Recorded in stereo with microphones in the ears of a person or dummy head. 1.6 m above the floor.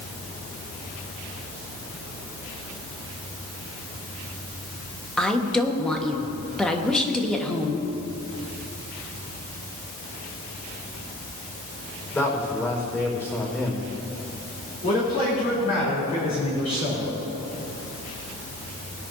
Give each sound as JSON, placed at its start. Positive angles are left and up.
{"t": 5.2, "sound": "a woman speaking", "side_deg": 5, "distance_m": 1.5}
{"t": 12.1, "sound": "a woman speaking", "side_deg": 10, "distance_m": 4.5}
{"t": 14.8, "sound": "a man speaking", "side_deg": 40, "distance_m": 3.5}